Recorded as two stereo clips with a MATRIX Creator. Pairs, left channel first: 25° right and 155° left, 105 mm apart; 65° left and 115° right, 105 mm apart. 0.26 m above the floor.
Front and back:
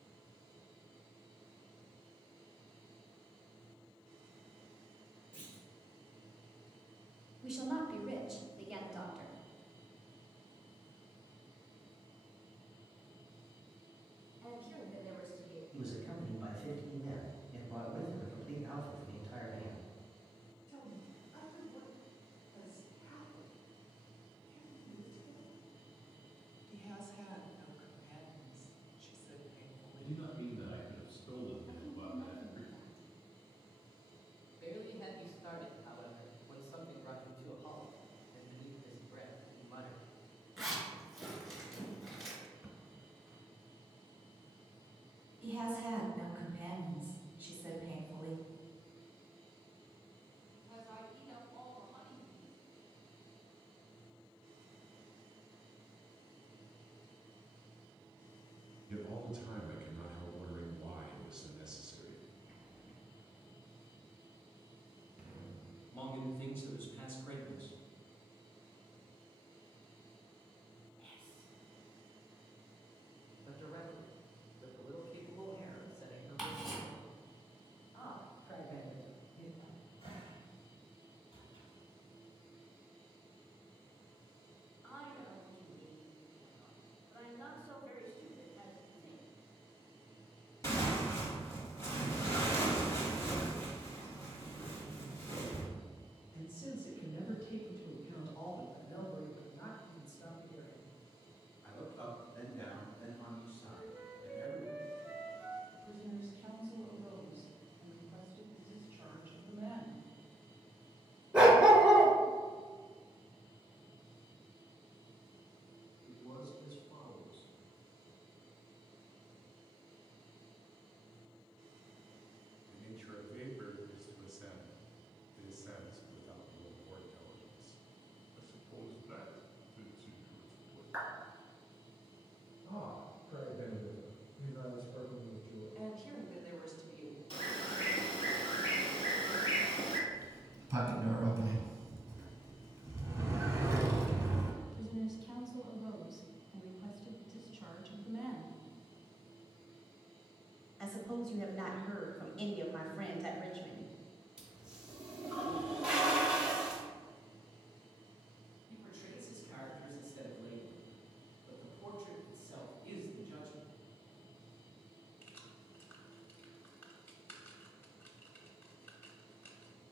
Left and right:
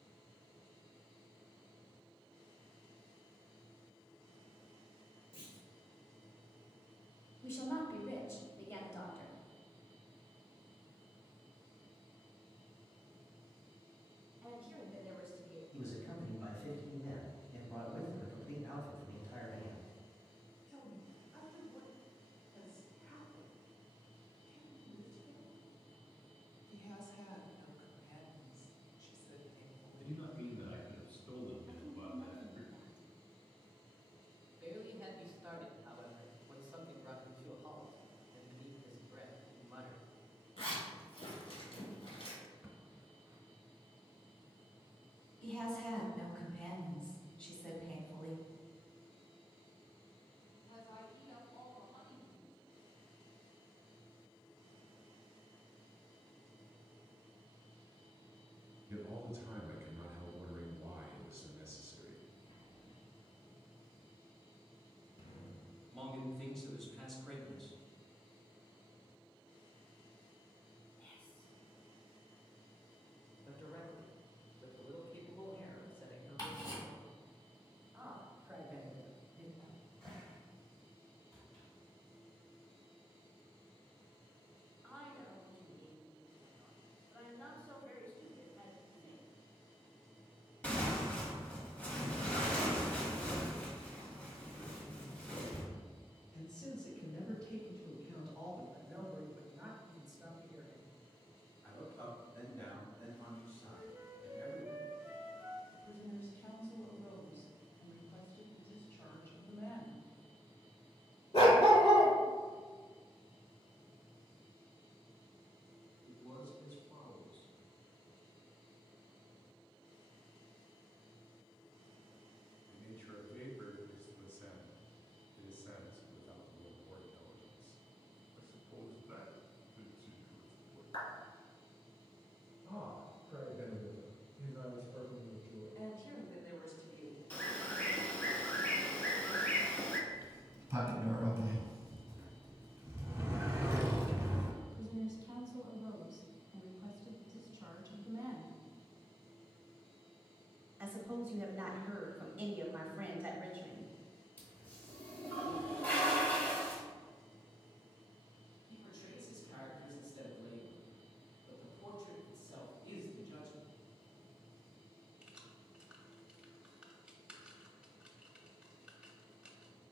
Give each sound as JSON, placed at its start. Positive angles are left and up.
{"t": 5.3, "sound": "a clunk", "azimuth_deg": 50, "distance_m": 1.6}
{"t": 7.4, "sound": "a woman speaking", "azimuth_deg": 80, "distance_m": 1.0}
{"t": 14.4, "sound": "a woman speaking", "azimuth_deg": -165, "distance_m": 1.6}
{"t": 15.7, "sound": "a man speaking", "azimuth_deg": 80, "distance_m": 1.6}
{"t": 20.7, "sound": "a woman speaking", "azimuth_deg": -5, "distance_m": 1.1}
{"t": 26.7, "sound": "a woman speaking", "azimuth_deg": 60, "distance_m": 1.1}
{"t": 30.0, "sound": "a man speaking", "azimuth_deg": 0, "distance_m": 1.9}
{"t": 31.7, "sound": "a woman speaking", "azimuth_deg": -40, "distance_m": 1.4}
{"t": 34.6, "sound": "a man speaking", "azimuth_deg": -55, "distance_m": 1.2}
{"t": 40.6, "sound": "a zipper", "azimuth_deg": 65, "distance_m": 1.7}
{"t": 42.4, "sound": "a splash", "azimuth_deg": -120, "distance_m": 0.7}
{"t": 45.4, "sound": "a woman speaking", "azimuth_deg": 130, "distance_m": 1.2}
{"t": 50.5, "sound": "a woman speaking", "azimuth_deg": 70, "distance_m": 1.8}
{"t": 58.9, "sound": "a man speaking", "azimuth_deg": -130, "distance_m": 1.0}
{"t": 62.3, "sound": "a sliding door", "azimuth_deg": 80, "distance_m": 0.7}
{"t": 65.9, "sound": "a man speaking", "azimuth_deg": -20, "distance_m": 1.2}
{"t": 71.0, "sound": "whispering", "azimuth_deg": 35, "distance_m": 1.0}
{"t": 73.5, "sound": "a man speaking", "azimuth_deg": 15, "distance_m": 1.7}
{"t": 76.4, "sound": "ticking", "azimuth_deg": 65, "distance_m": 1.8}
{"t": 77.9, "sound": "a man speaking", "azimuth_deg": -65, "distance_m": 1.1}
{"t": 79.6, "sound": "a cupboard door", "azimuth_deg": -15, "distance_m": 1.6}
{"t": 84.8, "sound": "a woman speaking", "azimuth_deg": 15, "distance_m": 1.3}
{"t": 90.6, "sound": "tearing paper", "azimuth_deg": 5, "distance_m": 1.2}
{"t": 96.3, "sound": "a man speaking", "azimuth_deg": -5, "distance_m": 1.7}
{"t": 98.7, "sound": "a man speaking", "azimuth_deg": -30, "distance_m": 1.3}
{"t": 101.6, "sound": "a man speaking", "azimuth_deg": 25, "distance_m": 1.8}
{"t": 103.7, "sound": "a flute", "azimuth_deg": -150, "distance_m": 0.8}
{"t": 105.7, "sound": "a woman speaking", "azimuth_deg": 105, "distance_m": 1.0}
{"t": 111.3, "sound": "a dog barking", "azimuth_deg": 75, "distance_m": 1.0}
{"t": 116.0, "sound": "a man speaking", "azimuth_deg": 10, "distance_m": 1.3}
{"t": 122.7, "sound": "a man speaking", "azimuth_deg": 75, "distance_m": 0.9}
{"t": 128.3, "sound": "a man speaking", "azimuth_deg": -115, "distance_m": 1.1}
{"t": 130.9, "sound": "a clap", "azimuth_deg": 85, "distance_m": 1.7}
{"t": 132.6, "sound": "a man speaking", "azimuth_deg": -45, "distance_m": 1.8}
{"t": 135.8, "sound": "a woman speaking", "azimuth_deg": 60, "distance_m": 1.4}
{"t": 137.3, "sound": "a bird", "azimuth_deg": -5, "distance_m": 0.8}
{"t": 140.1, "sound": "a sliding door", "azimuth_deg": -160, "distance_m": 1.1}
{"t": 144.6, "sound": "a woman speaking", "azimuth_deg": -120, "distance_m": 1.0}
{"t": 150.8, "sound": "a woman speaking", "azimuth_deg": -95, "distance_m": 1.0}
{"t": 154.4, "sound": "a toilet flushing", "azimuth_deg": 95, "distance_m": 1.0}
{"t": 158.7, "sound": "a man speaking", "azimuth_deg": 40, "distance_m": 2.0}
{"t": 165.2, "sound": "keys jangling", "azimuth_deg": -50, "distance_m": 0.7}